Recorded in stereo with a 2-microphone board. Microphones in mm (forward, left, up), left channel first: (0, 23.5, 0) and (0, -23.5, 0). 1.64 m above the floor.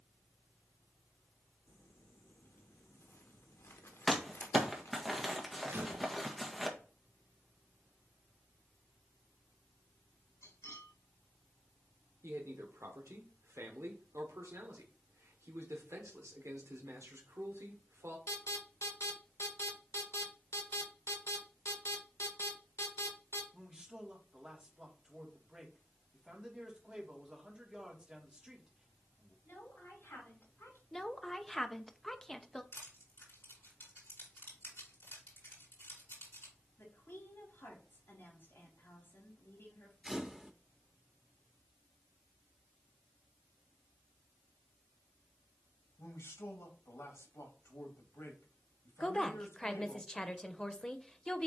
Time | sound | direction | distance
1.7 | crumpling | 85° left | 1.4 m
4.1 | crumpling | centre (ahead or behind) | 1.6 m
5.7 | a camera shutter | 80° right | 3 m
10.4 | cutlery clinking | 75° left (ahead or behind) | 4 m
12.2 | a man speaking | 85° right | 1.4 m
18.3 | an alarm | 85° left | 1.5 m
23.5 | a man speaking | 20° right (ahead or behind) | 2.5 m
29.4 | a woman speaking | 65° left (ahead or behind) | 4.5 m
30.9 | a woman speaking | 15° left (ahead or behind) | 0.8 m
32.7 | crushing | 55° left (ahead or behind) | 5 m
36.8 | a woman speaking | 60° left (ahead or behind) | 3.5 m
40.0 | a camera shutter | 20° right (ahead or behind) | 1.1 m
46.0 | a man speaking | 80° left | 2 m
49.0 | a woman speaking | 15° left (ahead or behind) | 0.7 m